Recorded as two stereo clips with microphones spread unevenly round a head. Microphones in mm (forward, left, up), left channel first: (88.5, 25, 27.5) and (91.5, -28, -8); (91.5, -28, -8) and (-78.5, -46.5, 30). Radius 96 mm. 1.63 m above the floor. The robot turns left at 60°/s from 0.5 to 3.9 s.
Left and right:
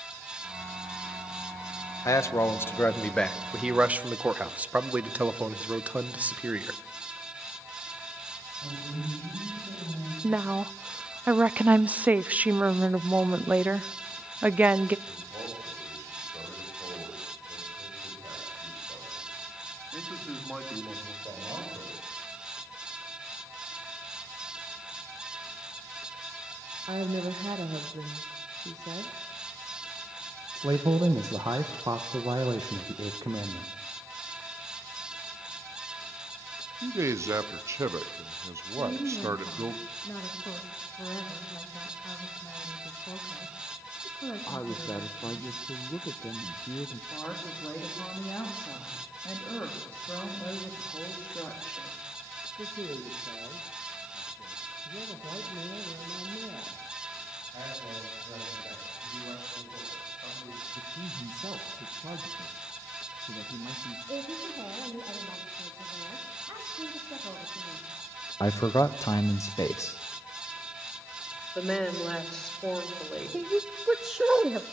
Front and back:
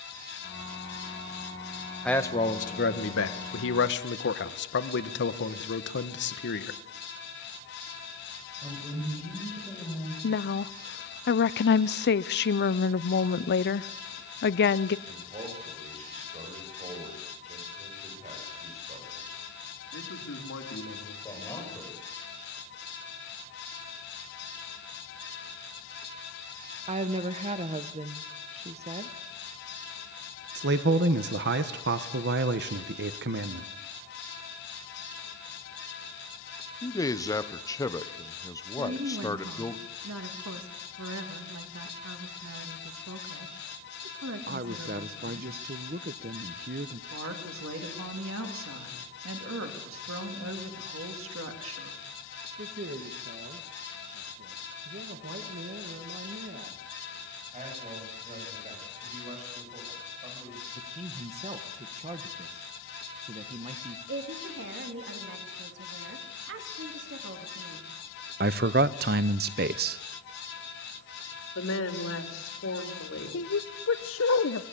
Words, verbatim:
I asked Rollins to drive me back, but he rushed from the courthouse, probably to telephone his rotund superior. Now, I reckon I'm safe, she murmured a moment later. Again, get... I've never had a husband, she said. Slaveholding is the highest possible violation of the Eighth Commandment. Two days after Chibok and his wife started building... Not, of course, forever, like that Elvis Meredith spoke of. I was satisfied just to look at them and hear them. Bark was laid upon the outside, and earth was thrown over the whole structure. Listen here, you fellas. Is there a white man or am I mad? Ask Rollins to drive me back. He rushed to the courthouse, probably... The king himself took charge of this, so that he might be... If Mister Hare and the other magistrates are there, ask him to step over to me. I forgot time and space. The man laughed scornfully. What should I have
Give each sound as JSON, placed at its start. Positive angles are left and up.
{"t": 2.0, "sound": "a man speaking", "azimuth_deg": 95, "distance_m": 1.4}
{"t": 8.6, "sound": "a woman speaking", "azimuth_deg": -95, "distance_m": 6.5}
{"t": 10.2, "sound": "a woman speaking", "azimuth_deg": -20, "distance_m": 0.7}
{"t": 15.1, "sound": "a man speaking", "azimuth_deg": -125, "distance_m": 8.0}
{"t": 19.9, "sound": "a man speaking", "azimuth_deg": 5, "distance_m": 3.5}
{"t": 21.2, "sound": "a man speaking", "azimuth_deg": -70, "distance_m": 9.0}
{"t": 26.9, "sound": "a woman speaking", "azimuth_deg": -130, "distance_m": 1.0}
{"t": 30.6, "sound": "a man speaking", "azimuth_deg": -165, "distance_m": 1.1}
{"t": 36.8, "sound": "a man speaking", "azimuth_deg": -65, "distance_m": 1.1}
{"t": 38.8, "sound": "a woman speaking", "azimuth_deg": 170, "distance_m": 3.0}
{"t": 44.5, "sound": "a woman speaking", "azimuth_deg": 145, "distance_m": 1.0}
{"t": 47.1, "sound": "a woman speaking", "azimuth_deg": 175, "distance_m": 3.5}
{"t": 52.6, "sound": "a man speaking", "azimuth_deg": -150, "distance_m": 2.0}
{"t": 57.5, "sound": "a man speaking", "azimuth_deg": -125, "distance_m": 9.5}
{"t": 60.7, "sound": "a man speaking", "azimuth_deg": -120, "distance_m": 1.7}
{"t": 64.1, "sound": "a woman speaking", "azimuth_deg": -160, "distance_m": 3.5}
{"t": 68.4, "sound": "a man speaking", "azimuth_deg": 145, "distance_m": 0.7}
{"t": 71.5, "sound": "a woman speaking", "azimuth_deg": 10, "distance_m": 3.5}
{"t": 73.3, "sound": "a woman speaking", "azimuth_deg": 10, "distance_m": 0.9}